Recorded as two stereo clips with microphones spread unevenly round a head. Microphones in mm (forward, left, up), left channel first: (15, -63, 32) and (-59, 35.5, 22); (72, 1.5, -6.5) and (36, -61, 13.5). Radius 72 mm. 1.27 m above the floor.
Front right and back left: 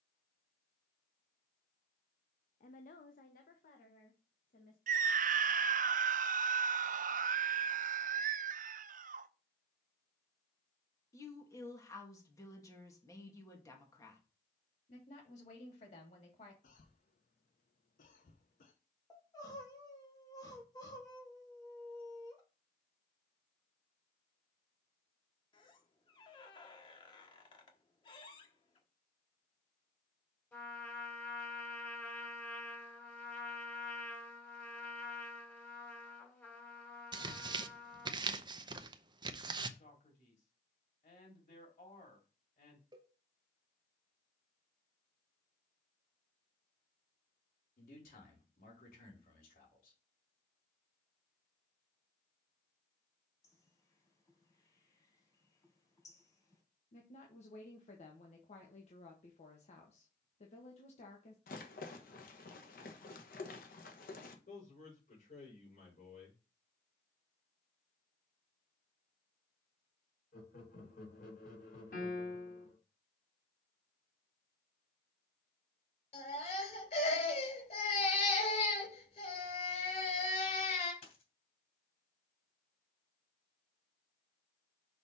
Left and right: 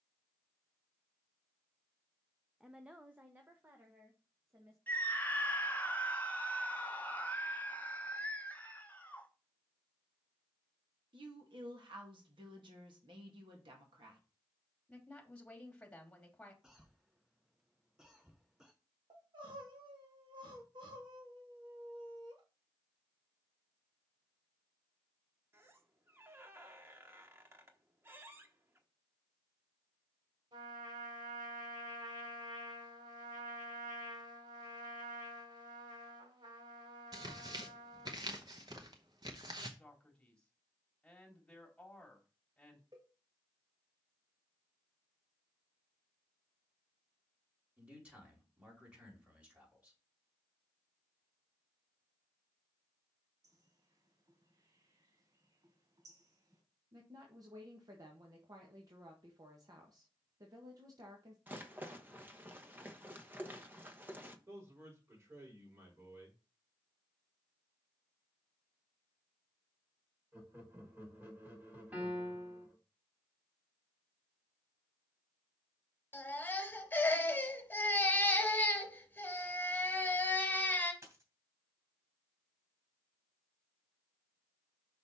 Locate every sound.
2.6 s a woman speaking: 30° right, 0.7 m; by 4.8 s 65° right, 2 m
4.9 s a scream: 145° left, 0.7 m
11.1 s a woman speaking: 115° right, 2.5 m
14.9 s a woman speaking: 15° right, 3 m
16.6 s a cough: 35° right, 0.9 m
19.1 s crying: 110° right, 2.5 m
25.5 s a squeak: 90° right, 1.1 m
30.5 s a trumpet: 125° right, 4 m
37.1 s tearing paper: 175° right, 0.7 m
39.8 s a man speaking: 20° right, 3.5 m
42.9 s a cowbell: 175° right, 1.1 m
47.8 s a man speaking: 50° right, 4.5 m
53.4 s a bird: 110° right, 2.5 m
56.9 s a woman speaking: 85° right, 1.5 m
61.5 s a rattle: 55° right, 1.2 m
64.5 s a man speaking: 65° right, 5 m
70.3 s laughter: 60° right, 5.5 m
71.9 s a piano: 55° right, 5 m
76.1 s a baby crying: 10° right, 3.5 m
81.0 s a dropped coin: 85° right, 3 m